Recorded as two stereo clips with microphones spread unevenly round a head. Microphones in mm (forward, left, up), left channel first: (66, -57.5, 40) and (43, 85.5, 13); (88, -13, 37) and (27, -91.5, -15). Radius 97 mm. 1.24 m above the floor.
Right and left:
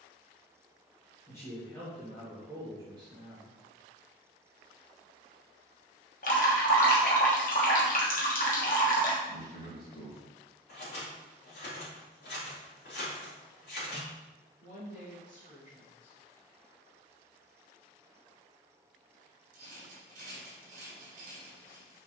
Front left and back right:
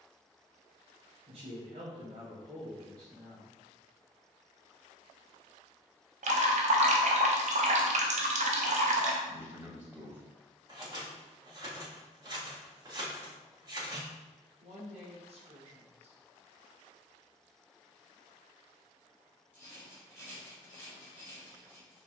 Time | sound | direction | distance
1.3 | a man speaking | 155° right | 2 m
6.2 | dripping | 125° right | 1.2 m
9.2 | a man speaking | 60° right | 3 m
10.7 | scissors | 80° right | 3.5 m
14.6 | a woman speaking | 120° right | 3.5 m
19.5 | a rattle | 150° left | 3 m